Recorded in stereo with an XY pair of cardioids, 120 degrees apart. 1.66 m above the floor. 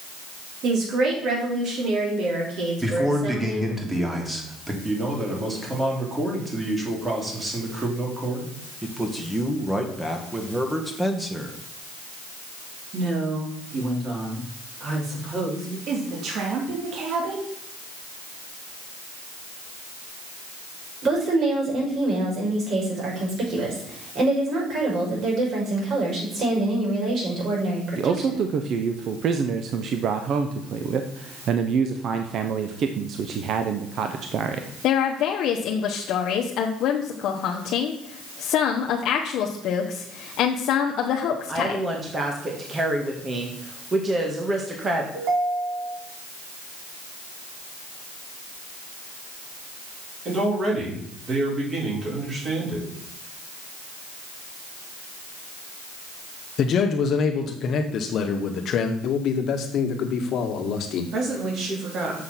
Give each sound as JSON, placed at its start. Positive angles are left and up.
{"t": 0.6, "sound": "a woman speaking", "azimuth_deg": -65, "distance_m": 4.5}
{"t": 2.8, "sound": "a man speaking", "azimuth_deg": -15, "distance_m": 3.0}
{"t": 4.8, "sound": "a man speaking", "azimuth_deg": -25, "distance_m": 3.5}
{"t": 8.8, "sound": "a man speaking", "azimuth_deg": -5, "distance_m": 1.7}
{"t": 12.9, "sound": "a man speaking", "azimuth_deg": -45, "distance_m": 4.5}
{"t": 15.9, "sound": "a woman speaking", "azimuth_deg": -60, "distance_m": 2.5}
{"t": 21.0, "sound": "a woman speaking", "azimuth_deg": -50, "distance_m": 5.5}
{"t": 28.0, "sound": "a man speaking", "azimuth_deg": -55, "distance_m": 0.8}
{"t": 34.8, "sound": "a woman speaking", "azimuth_deg": 70, "distance_m": 1.1}
{"t": 41.5, "sound": "a woman speaking", "azimuth_deg": -30, "distance_m": 1.7}
{"t": 45.1, "sound": "a ringtone", "azimuth_deg": -70, "distance_m": 3.0}
{"t": 50.2, "sound": "a man speaking", "azimuth_deg": -45, "distance_m": 5.0}
{"t": 56.6, "sound": "a man speaking", "azimuth_deg": 55, "distance_m": 1.1}
{"t": 59.0, "sound": "a man speaking", "azimuth_deg": 60, "distance_m": 1.8}
{"t": 61.1, "sound": "a woman speaking", "azimuth_deg": -60, "distance_m": 3.5}